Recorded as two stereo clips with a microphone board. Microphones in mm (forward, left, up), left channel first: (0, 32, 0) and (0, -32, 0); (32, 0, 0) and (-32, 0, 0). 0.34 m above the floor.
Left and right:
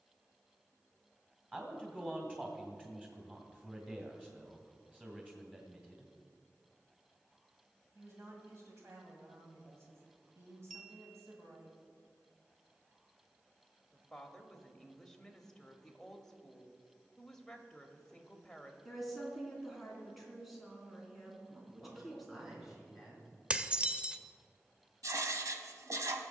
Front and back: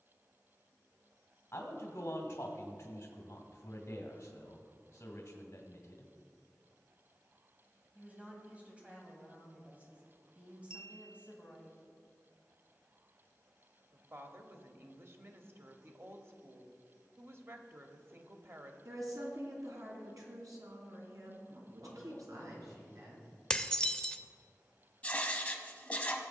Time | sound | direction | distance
1.5 | a man speaking | 25° right | 2 m
8.0 | a woman speaking | 115° right | 2.5 m
10.7 | a clink | 10° right | 1.5 m
13.9 | a woman speaking | 170° left | 1.1 m
18.9 | a woman speaking | 175° right | 3 m
21.5 | a man speaking | 175° right | 4 m
23.5 | dishes clattering | 55° right | 0.5 m
25.0 | writing | 65° right | 1.0 m